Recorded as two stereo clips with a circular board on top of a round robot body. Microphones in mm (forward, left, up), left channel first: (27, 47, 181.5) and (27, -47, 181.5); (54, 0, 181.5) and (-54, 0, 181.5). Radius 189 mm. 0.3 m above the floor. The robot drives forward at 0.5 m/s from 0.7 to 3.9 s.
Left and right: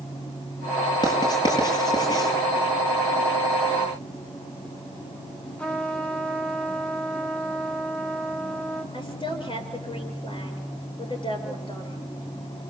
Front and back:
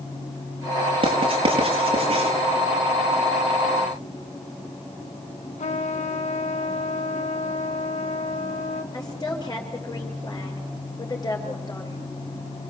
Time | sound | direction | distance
1.0 | writing | 135° left | 10 m
5.6 | a trumpet | 15° left | 2.5 m
8.9 | a woman speaking | 55° left | 8.5 m